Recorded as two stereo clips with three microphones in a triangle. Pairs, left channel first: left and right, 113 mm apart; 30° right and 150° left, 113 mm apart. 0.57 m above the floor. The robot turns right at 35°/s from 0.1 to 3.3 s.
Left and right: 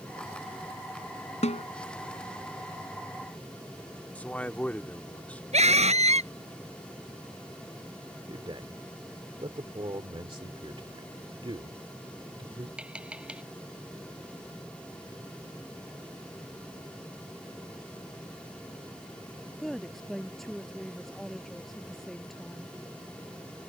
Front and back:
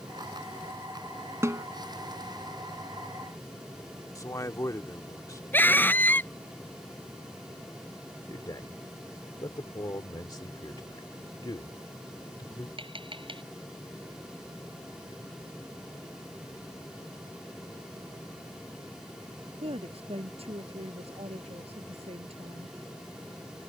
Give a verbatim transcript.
So I avoided them once. You're dead. Let the poor old man sleep here. Do. I could explain two or three of his auto jokes at the same time.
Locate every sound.
1.4 s a snare drum: 85° left; by 1.6 s 95° left
4.2 s a man speaking: 15° left
5.5 s a scream: 105° right
8.3 s a man speaking: 70° right
12.8 s tapping: 170° right
19.6 s a woman speaking: straight behind